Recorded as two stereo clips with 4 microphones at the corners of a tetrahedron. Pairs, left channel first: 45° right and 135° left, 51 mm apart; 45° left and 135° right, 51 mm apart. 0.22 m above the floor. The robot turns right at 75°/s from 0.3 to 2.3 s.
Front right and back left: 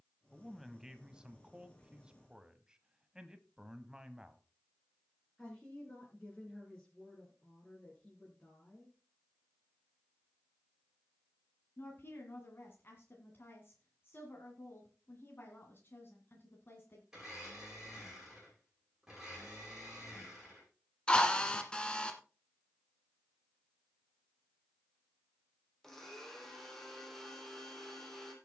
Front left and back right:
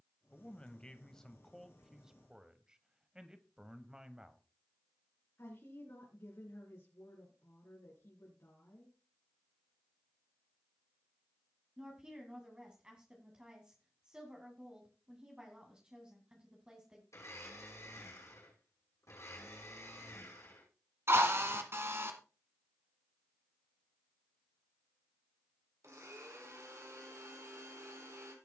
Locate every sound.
0.3 s a man speaking: 35° left, 1.0 m; by 4.5 s 175° right, 1.0 m
5.4 s a woman speaking: 30° left, 4 m
11.8 s a woman speaking: 65° right, 2.5 m
17.1 s a blender: 55° left, 5.5 m
21.1 s a drill: 115° right, 1.7 m
25.8 s a blender: 130° right, 2.5 m